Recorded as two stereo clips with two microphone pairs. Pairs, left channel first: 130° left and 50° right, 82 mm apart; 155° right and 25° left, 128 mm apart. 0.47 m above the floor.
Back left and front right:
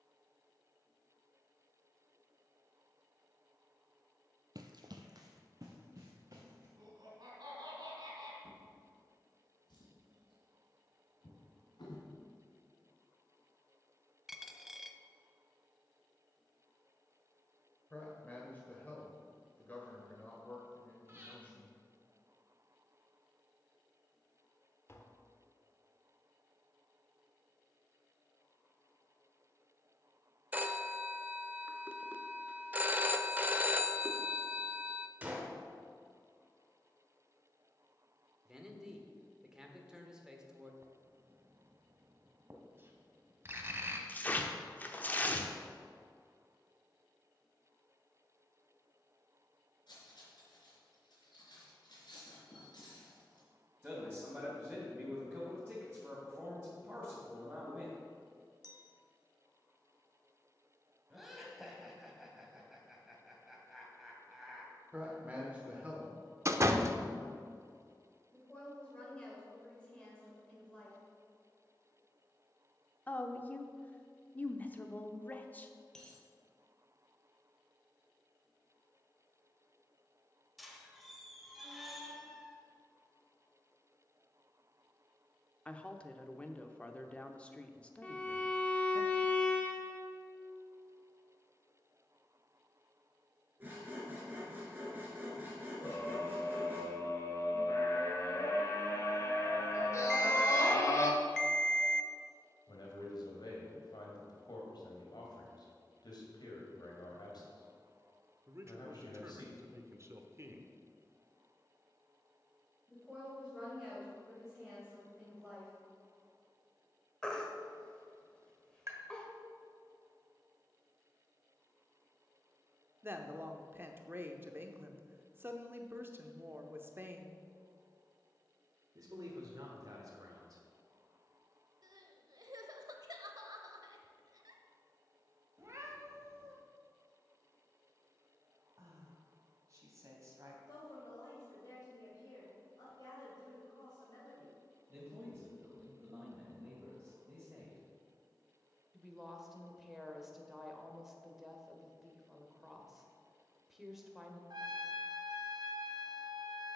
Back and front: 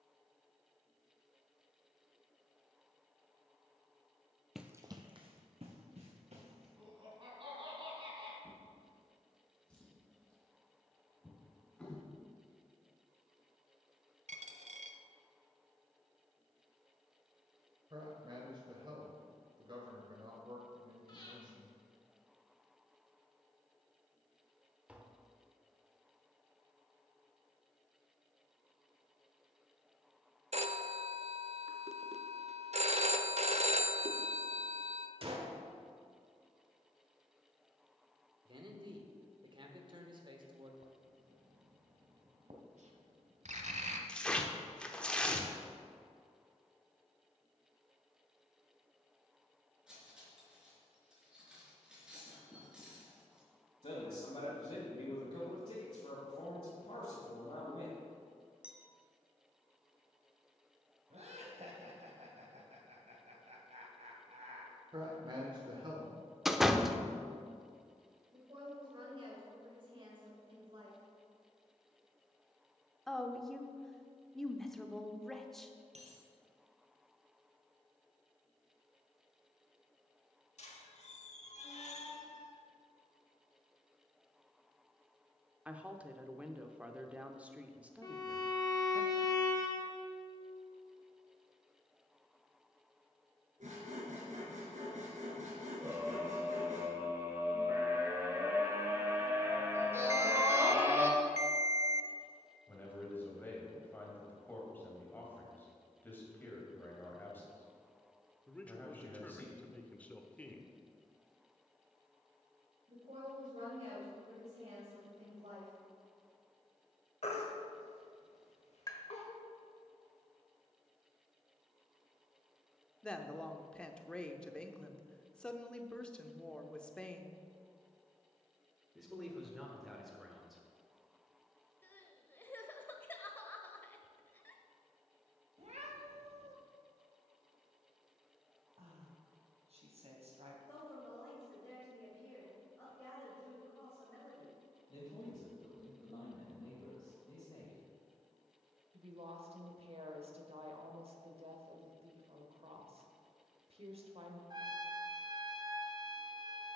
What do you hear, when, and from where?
4.5 s running footsteps: 65° right, 0.7 m; by 6.7 s straight ahead, 3.5 m
6.8 s laughter: 20° right, 4 m
8.4 s a drawer: 120° left, 3 m
14.3 s a dropped coin: 40° left, 0.6 m
17.9 s a man speaking: 65° left, 1.5 m
21.1 s breathing: 110° right, 1.7 m
24.9 s tapping: 100° left, 1.0 m
30.5 s a phone ringing: 20° left, 0.6 m
35.2 s a gunshot: 15° left, 1.3 m
38.5 s a man speaking: 30° left, 1.3 m
40.8 s writing: 10° left, 1.0 m
44.1 s tearing paper: 130° left, 0.9 m
49.9 s cutlery clinking: 110° left, 4 m
53.8 s a man speaking: 130° right, 2.5 m
58.6 s a clink: 105° left, 1.2 m
61.1 s laughter: 40° left, 2.5 m
64.9 s a man speaking: 15° left, 1.2 m
66.5 s a door slam: 60° right, 0.6 m
68.3 s a woman speaking: 55° left, 2 m
73.1 s a woman speaking: 115° left, 0.8 m
76.0 s a dropped coin: 50° left, 1.9 m
80.6 s a squeak: 140° right, 1.1 m
85.7 s a woman speaking: 85° left, 0.7 m
88.0 s a violin: straight behind, 1.6 m
93.6 s sawing: 15° left, 3 m
95.8 s a scream: 90° left, 2.0 m
100.1 s a ringtone: 150° right, 0.6 m
102.7 s a man speaking: 130° left, 2.5 m
108.5 s a man speaking: 80° right, 0.9 m
112.9 s a woman speaking: 35° left, 2.5 m
117.2 s a baby crying: 155° right, 1.4 m
118.9 s tapping: 100° right, 1.3 m
123.0 s a woman speaking: 80° right, 0.7 m
128.9 s a man speaking: 65° right, 1.1 m
131.8 s crying: 80° right, 0.9 m
135.6 s a cat meowing: 5° left, 1.0 m
138.8 s a woman speaking: straight ahead, 2.5 m
140.7 s a woman speaking: 135° left, 2.5 m
144.9 s a man speaking: 115° right, 2 m
148.9 s a woman speaking: 40° left, 1.4 m
154.5 s a trumpet: 30° right, 0.9 m